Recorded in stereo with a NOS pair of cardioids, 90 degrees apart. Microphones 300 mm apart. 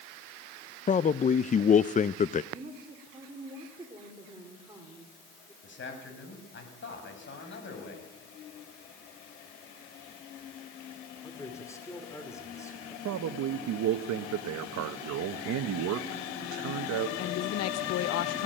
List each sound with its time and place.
0.9 s a man speaking: 25° left, 0.5 m
2.5 s a woman speaking: 15° right, 3.5 m
5.6 s a man speaking: 40° left, 7 m
11.2 s a man speaking: 10° left, 4 m
13.1 s a man speaking: 65° right, 1.1 m
17.2 s a woman speaking: 60° left, 0.8 m